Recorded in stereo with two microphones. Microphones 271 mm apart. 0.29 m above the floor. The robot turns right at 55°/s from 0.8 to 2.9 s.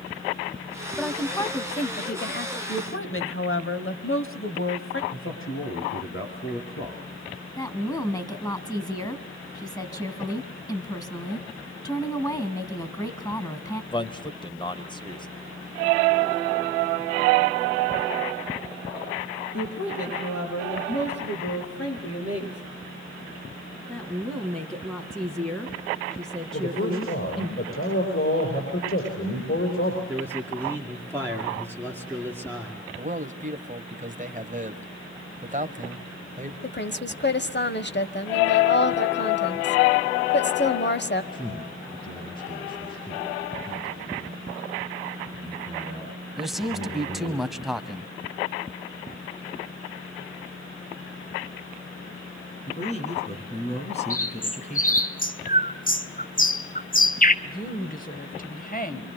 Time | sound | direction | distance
1.0 | a woman speaking | 5° right | 1.2 m
2.7 | a woman speaking | 50° left (ahead or behind) | 1.6 m
5.1 | a man speaking | 55° left (ahead or behind) | 6 m
7.6 | a woman speaking | 15° left (ahead or behind) | 2 m
13.9 | a man speaking | 20° left (ahead or behind) | 1.3 m
19.5 | a woman speaking | 65° left (ahead or behind) | 7.5 m
23.9 | a woman speaking | 5° left (ahead or behind) | 3 m
26.5 | a man speaking | 60° left (ahead or behind) | 8 m
30.1 | a man speaking | 10° left (ahead or behind) | 5 m
33.0 | a man speaking | 30° right (ahead or behind) | 1.5 m
36.6 | a woman speaking | 45° left (ahead or behind) | 1.2 m
41.3 | a man speaking | 20° left (ahead or behind) | 9.5 m
46.4 | a man speaking | centre (ahead or behind) | 1.5 m
52.7 | a man speaking | 25° left (ahead or behind) | 4 m
54.1 | a bird | 35° left (ahead or behind) | 1.1 m
57.5 | a woman speaking | 35° left (ahead or behind) | 1.7 m